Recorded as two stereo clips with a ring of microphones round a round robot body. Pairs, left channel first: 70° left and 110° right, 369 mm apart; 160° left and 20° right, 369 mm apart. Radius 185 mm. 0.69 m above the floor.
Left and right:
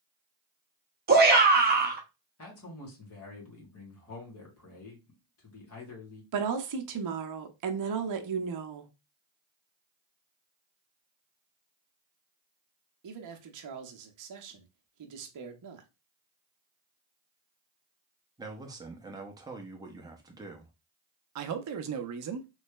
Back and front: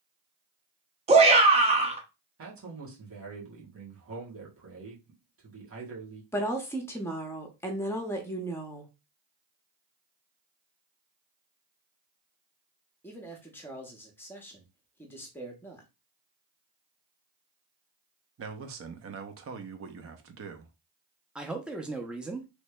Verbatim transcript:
Bats almost invariably bring home their prey to be either le- But I'll see tomorrow, and then I'll let you know. Even after Charles's accession, he despaired not. Now listen, and I will tell you what you have to do. I hope there is no reason.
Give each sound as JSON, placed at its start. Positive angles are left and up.
{"t": 1.1, "sound": "a shout", "azimuth_deg": -80, "distance_m": 0.8}
{"t": 2.4, "sound": "a man speaking", "azimuth_deg": 25, "distance_m": 1.6}
{"t": 6.3, "sound": "a woman speaking", "azimuth_deg": -120, "distance_m": 0.7}
{"t": 13.0, "sound": "a man speaking", "azimuth_deg": -120, "distance_m": 0.7}
{"t": 18.4, "sound": "a man speaking", "azimuth_deg": -40, "distance_m": 0.6}
{"t": 21.4, "sound": "a man speaking", "azimuth_deg": -110, "distance_m": 0.6}